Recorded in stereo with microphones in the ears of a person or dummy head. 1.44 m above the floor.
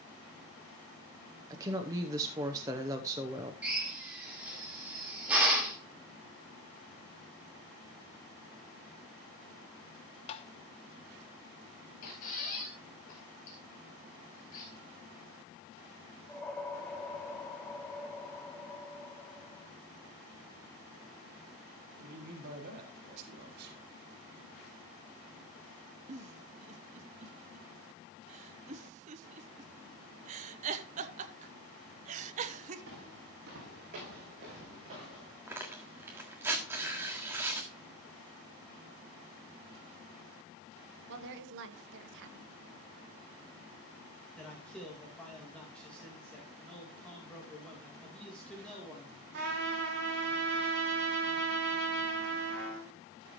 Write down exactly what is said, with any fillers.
I cannot leave this forest that I love so well. While there is life, there is happiness. That I killed a vile, noxious insect, an old pawnbroker woman, of use to no one.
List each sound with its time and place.
1.5 s a woman speaking: 20° right (ahead or behind), 0.8 m
3.6 s a drill: 5° right (ahead or behind), 2.5 m
10.3 s tapping: 35° left (ahead or behind), 0.7 m
12.0 s a squeak: 40° left (ahead or behind), 2.0 m
16.3 s a whoosh: 10° left (ahead or behind), 2 m
22.0 s a man speaking: 60° right (ahead or behind), 1.4 m
26.1 s a giggle: 40° right (ahead or behind), 0.9 m
32.9 s footsteps: 60° right (ahead or behind), 3 m; by 35.4 s 35° right (ahead or behind), 5 m
35.5 s tearing paper: 10° right (ahead or behind), 1.5 m
41.1 s a woman speaking: 65° right (ahead or behind), 1.1 m
44.4 s a man speaking: 5° left (ahead or behind), 2.5 m
49.3 s a trumpet: 55° right (ahead or behind), 6 m